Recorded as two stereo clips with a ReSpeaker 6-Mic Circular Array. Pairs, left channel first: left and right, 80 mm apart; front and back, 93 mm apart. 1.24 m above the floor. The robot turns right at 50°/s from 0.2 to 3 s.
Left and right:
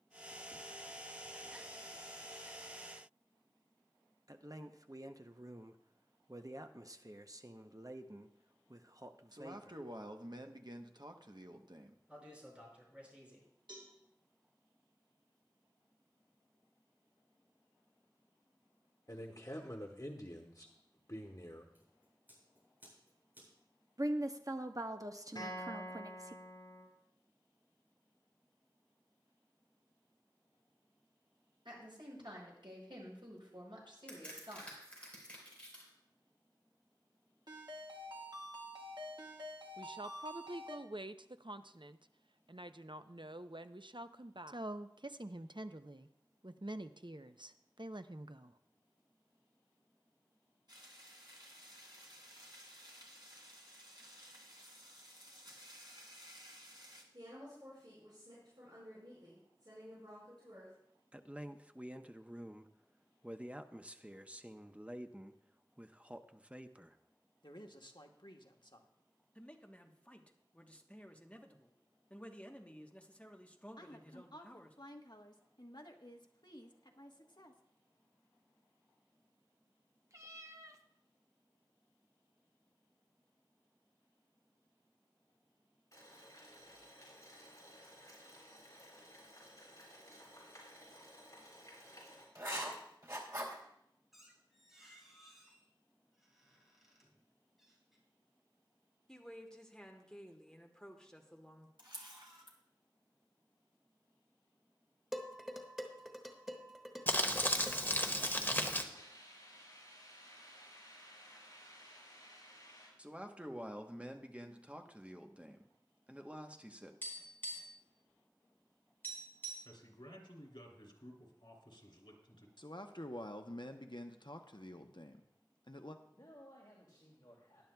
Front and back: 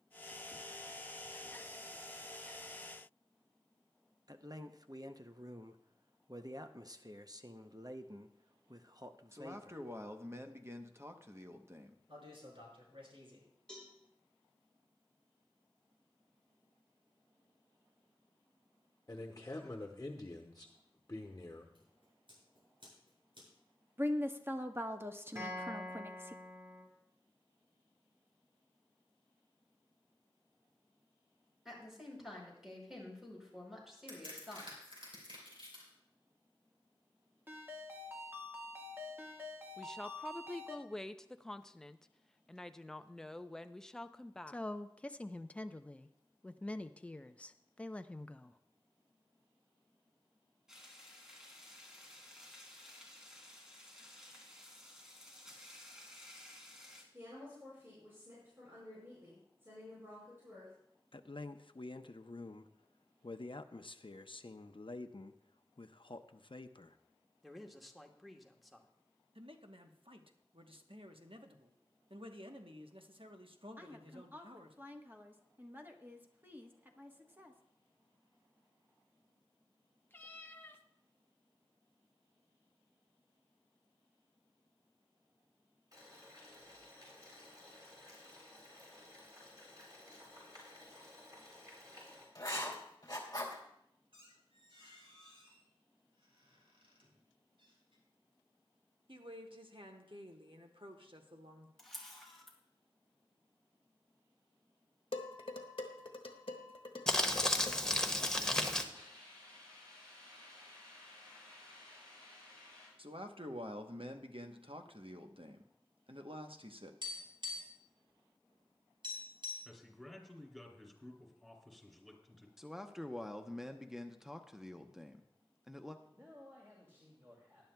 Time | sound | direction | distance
4.3 | a man speaking | 135° right | 0.7 m
9.3 | a man speaking | 120° right | 0.9 m
12.1 | a man speaking | 165° right | 5.5 m
13.7 | a cowbell | 80° right | 4.5 m
19.1 | a man speaking | 55° left | 1.0 m
21.8 | scissors | 155° right | 7.5 m
24.0 | a woman speaking | 120° right | 0.6 m
25.4 | a guitar | 125° left | 6 m
31.6 | a woman speaking | 95° right | 5.5 m
34.1 | a crack | 165° left | 4 m
37.5 | a ringtone | 115° right | 1.5 m
39.8 | a woman speaking | 85° right | 0.5 m
44.5 | a woman speaking | 75° right | 0.5 m
50.7 | frying | 95° right | 2.5 m
57.1 | a woman speaking | 115° right | 4.5 m
61.1 | a man speaking | 15° right | 0.6 m
67.4 | a man speaking | 90° left | 1.1 m
69.3 | a man speaking | 165° left | 1.0 m
73.8 | a woman speaking | 110° left | 1.2 m
80.1 | a cat meowing | 60° right | 0.7 m
85.9 | boiling | 135° left | 5.5 m
92.3 | writing | 50° right | 2.5 m
94.1 | a squeak | straight behind | 3.5 m
99.1 | a woman speaking | 170° left | 1.1 m
101.8 | a camera shutter | 85° right | 2 m
105.1 | dishes clattering | 5° right | 1.2 m
107.1 | crumpling | 75° left | 1.0 m
108.9 | a hiss | 140° left | 6 m
113.0 | a man speaking | 165° right | 0.9 m
117.0 | tapping | 155° left | 4.5 m
119.7 | a man speaking | 95° left | 3 m
122.6 | a man speaking | 95° left | 0.7 m
126.0 | a man speaking | 120° left | 2.5 m